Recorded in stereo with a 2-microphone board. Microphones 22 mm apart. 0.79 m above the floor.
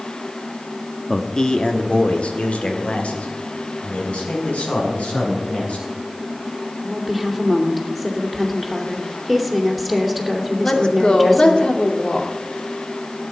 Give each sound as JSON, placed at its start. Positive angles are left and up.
{"t": 1.1, "sound": "a man speaking", "side_deg": 15, "distance_m": 1.1}
{"t": 6.8, "sound": "a woman speaking", "side_deg": -5, "distance_m": 2.5}
{"t": 10.6, "sound": "a woman speaking", "side_deg": 45, "distance_m": 2.0}